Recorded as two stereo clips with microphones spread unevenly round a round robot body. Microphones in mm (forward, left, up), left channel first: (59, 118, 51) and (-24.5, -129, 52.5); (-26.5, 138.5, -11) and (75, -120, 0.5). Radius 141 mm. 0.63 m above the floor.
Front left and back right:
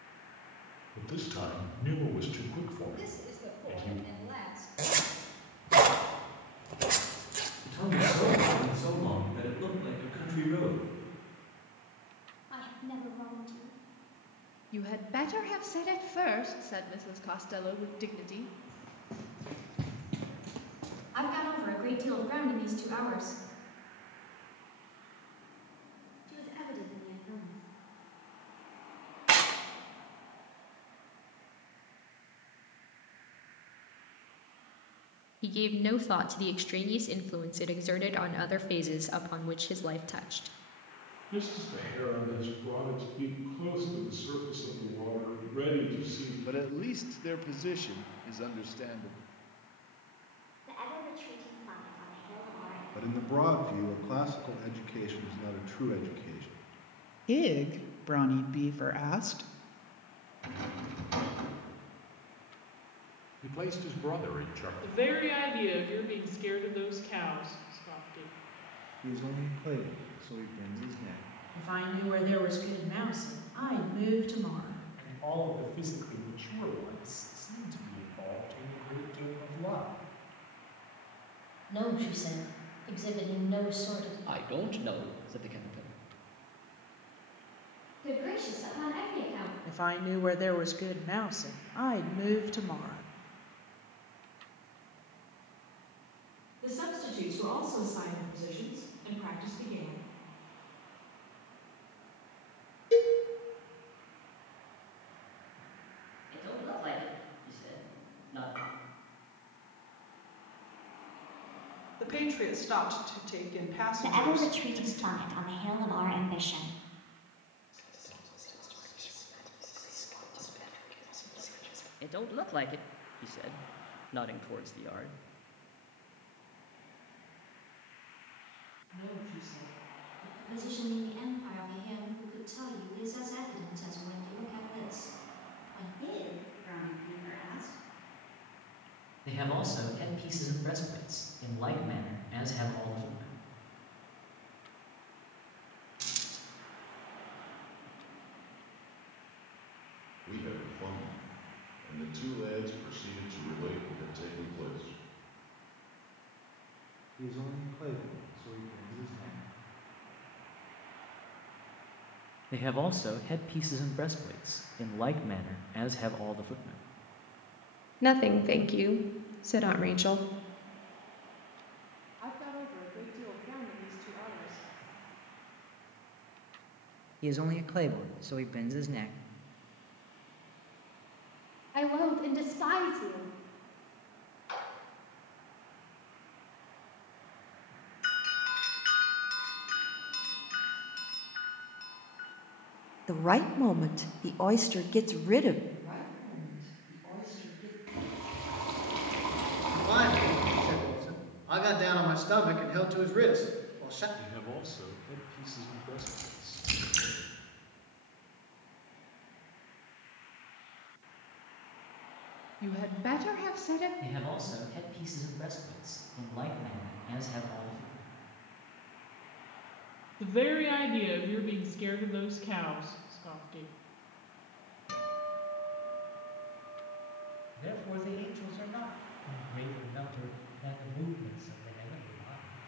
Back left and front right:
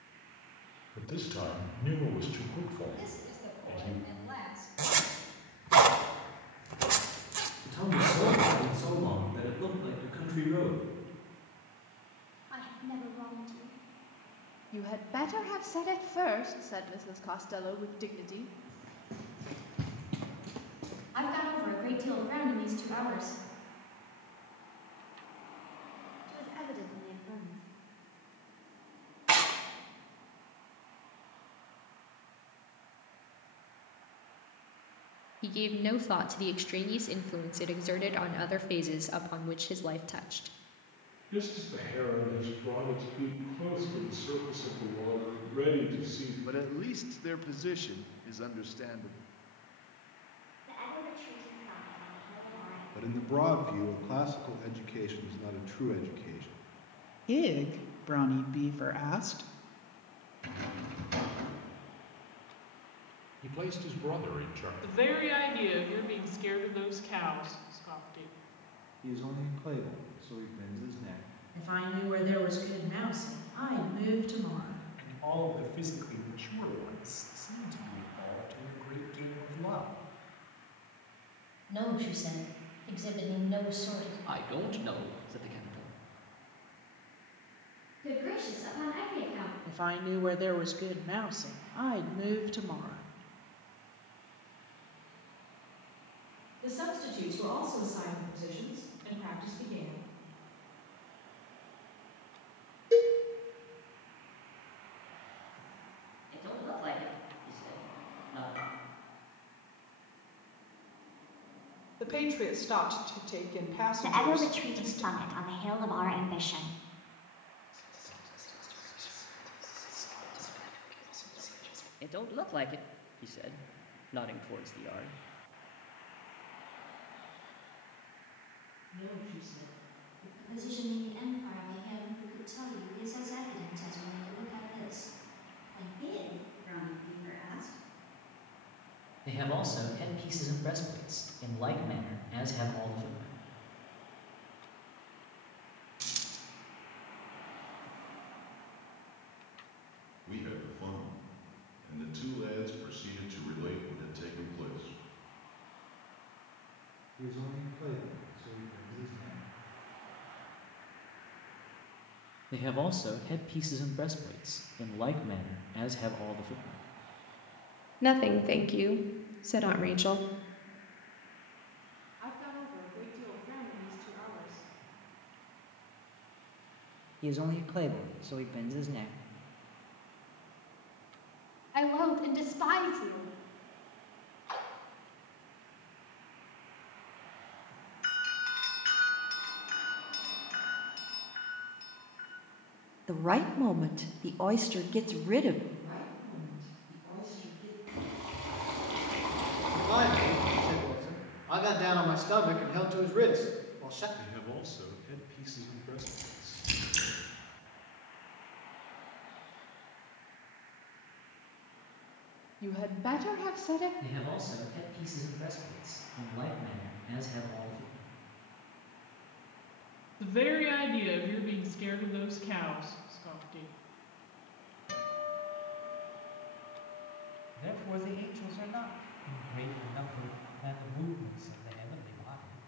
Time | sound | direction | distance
0.9 | a man speaking | 40° left | 3 m
3.0 | a woman speaking | 50° right | 3 m
4.8 | a zipper | 50° right | 0.8 m
7.7 | a man speaking | 10° left | 6 m
12.5 | a woman speaking | 5° left | 2.0 m
14.7 | a woman speaking | 40° left | 0.9 m
18.7 | running footsteps | 10° right | 3 m
21.1 | a woman speaking | 90° right | 3.5 m
26.3 | a woman speaking | 20° left | 1.7 m
29.3 | tearing paper | 95° right | 0.9 m
35.4 | a woman speaking | 75° left | 0.7 m
41.3 | a man speaking | 40° right | 6 m
46.5 | a man speaking | 110° left | 0.7 m
50.7 | a woman speaking | 20° right | 2.5 m
53.0 | a man speaking | 80° left | 1.3 m
57.3 | a woman speaking | 85° left | 0.6 m
60.4 | a rattle | 115° right | 2 m
63.4 | a man speaking | 5° right | 1.8 m
64.8 | a woman speaking | 125° left | 1.6 m
69.0 | a man speaking | 125° right | 1.0 m
71.5 | a woman speaking | 95° right | 3 m
75.0 | a man speaking | 130° left | 1.8 m
81.7 | a woman speaking | 5° left | 3.5 m
84.3 | a man speaking | 65° right | 1.4 m
88.0 | a woman speaking | 20° right | 5.5 m
89.7 | a woman speaking | straight ahead | 0.8 m
96.6 | a woman speaking | 95° right | 3 m
102.9 | a cowbell | 10° left | 1.6 m
106.3 | a man speaking | 50° right | 5.5 m
108.5 | a clink | 10° right | 6.5 m
112.0 | a woman speaking | 40° left | 2 m
114.0 | a woman speaking | 165° right | 1.6 m
117.7 | whispering | 105° left | 0.7 m
122.0 | a man speaking | 75° left | 0.7 m
128.9 | a woman speaking | 5° right | 5 m
130.4 | a woman speaking | 95° right | 3 m
136.0 | a woman speaking | 10° right | 5.5 m
139.2 | a man speaking | 40° left | 2.5 m
146.0 | a dropped coin | 90° right | 1.0 m
150.3 | a man speaking | 35° right | 2.5 m
157.2 | a man speaking | 20° right | 1.9 m
162.5 | a man speaking | 140° left | 0.6 m
168.0 | a woman speaking | 80° left | 0.7 m
172.2 | a woman speaking | 35° right | 1.5 m
177.2 | a man speaking | 130° right | 0.7 m
181.7 | a woman speaking | 130° left | 1.4 m
184.5 | a clap | 30° left | 4.5 m
188.0 | a doorbell | 85° left | 1.2 m
193.1 | a woman speaking | 10° left | 0.6 m
195.7 | a woman speaking | 25° right | 4 m
197.9 | boiling | 85° right | 3 m
199.7 | a man speaking | 125° right | 1.7 m
204.2 | a man speaking | 135° left | 1.5 m
206.0 | a crack | 95° right | 2 m
212.6 | a woman speaking | 45° left | 0.8 m
214.0 | a man speaking | 15° right | 4.5 m
220.2 | a woman speaking | 120° left | 1.1 m
224.9 | a guitar | 50° left | 2.5 m
227.6 | a man speaking | 120° left | 2 m